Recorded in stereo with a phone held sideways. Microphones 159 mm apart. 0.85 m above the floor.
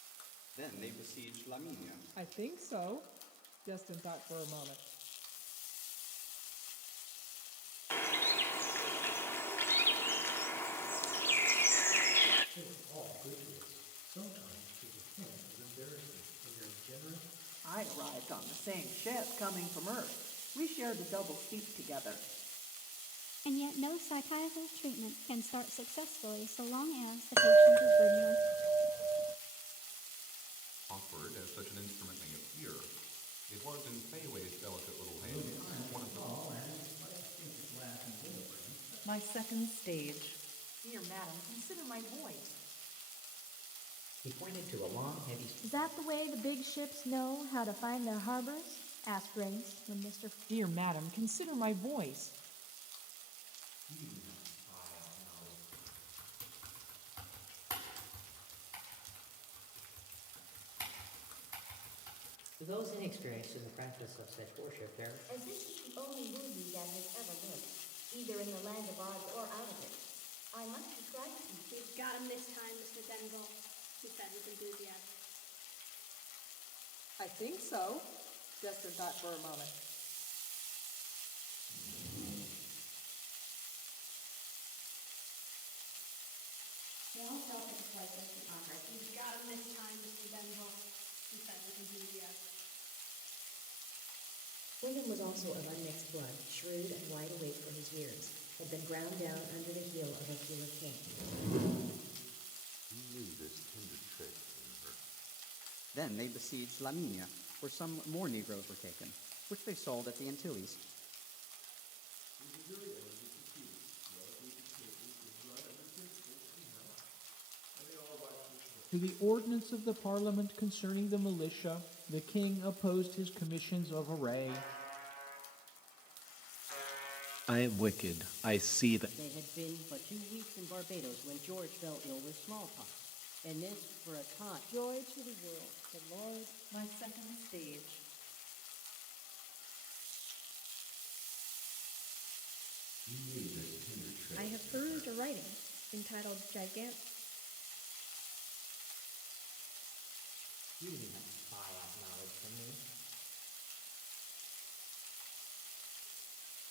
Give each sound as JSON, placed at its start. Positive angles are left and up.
{"t": 0.6, "sound": "a man speaking", "side_deg": 55, "distance_m": 3.0}
{"t": 2.2, "sound": "a woman speaking", "side_deg": -45, "distance_m": 0.7}
{"t": 7.9, "sound": "a bird", "side_deg": 15, "distance_m": 0.6}
{"t": 12.6, "sound": "a man speaking", "side_deg": -30, "distance_m": 8.5}
{"t": 17.6, "sound": "a woman speaking", "side_deg": -15, "distance_m": 2.0}
{"t": 23.4, "sound": "a woman speaking", "side_deg": 35, "distance_m": 0.5}
{"t": 27.4, "sound": "a chime", "side_deg": -15, "distance_m": 0.6}
{"t": 30.9, "sound": "a man speaking", "side_deg": -5, "distance_m": 2.5}
{"t": 35.2, "sound": "a man speaking", "side_deg": -80, "distance_m": 8.0}
{"t": 39.0, "sound": "a woman speaking", "side_deg": 65, "distance_m": 1.3}
{"t": 40.8, "sound": "a woman speaking", "side_deg": -10, "distance_m": 2.5}
{"t": 44.2, "sound": "a man speaking", "side_deg": -65, "distance_m": 3.0}
{"t": 45.6, "sound": "a woman speaking", "side_deg": 25, "distance_m": 1.0}
{"t": 50.5, "sound": "a woman speaking", "side_deg": -40, "distance_m": 0.6}
{"t": 53.9, "sound": "a man speaking", "side_deg": -75, "distance_m": 9.0}
{"t": 55.7, "sound": "typing on a keyboard", "side_deg": -20, "distance_m": 7.5}
{"t": 62.6, "sound": "a man speaking", "side_deg": -55, "distance_m": 3.0}
{"t": 65.3, "sound": "a woman speaking", "side_deg": -25, "distance_m": 4.0}
{"t": 71.7, "sound": "a woman speaking", "side_deg": -80, "distance_m": 2.0}
{"t": 77.2, "sound": "a woman speaking", "side_deg": 30, "distance_m": 2.0}
{"t": 81.7, "sound": "a whoosh", "side_deg": -45, "distance_m": 8.5}
{"t": 87.1, "sound": "a woman speaking", "side_deg": -65, "distance_m": 7.5}
{"t": 88.9, "sound": "a woman speaking", "side_deg": -60, "distance_m": 6.0}
{"t": 94.8, "sound": "a woman speaking", "side_deg": -70, "distance_m": 2.5}
{"t": 101.1, "sound": "a whoosh", "side_deg": -60, "distance_m": 3.5}
{"t": 102.9, "sound": "a man speaking", "side_deg": -25, "distance_m": 2.0}
{"t": 105.9, "sound": "a man speaking", "side_deg": 20, "distance_m": 0.6}
{"t": 112.4, "sound": "a man speaking", "side_deg": -25, "distance_m": 10.0}
{"t": 118.9, "sound": "a man speaking", "side_deg": 30, "distance_m": 0.6}
{"t": 124.5, "sound": "a buzzer", "side_deg": -80, "distance_m": 9.5}
{"t": 127.5, "sound": "a man speaking", "side_deg": 5, "distance_m": 0.5}
{"t": 129.2, "sound": "a man speaking", "side_deg": -10, "distance_m": 1.1}
{"t": 134.7, "sound": "a woman speaking", "side_deg": 35, "distance_m": 1.1}
{"t": 136.7, "sound": "a woman speaking", "side_deg": 65, "distance_m": 2.0}
{"t": 143.1, "sound": "a man speaking", "side_deg": -70, "distance_m": 8.0}
{"t": 144.4, "sound": "a woman speaking", "side_deg": -60, "distance_m": 0.8}
{"t": 150.8, "sound": "a man speaking", "side_deg": -55, "distance_m": 2.5}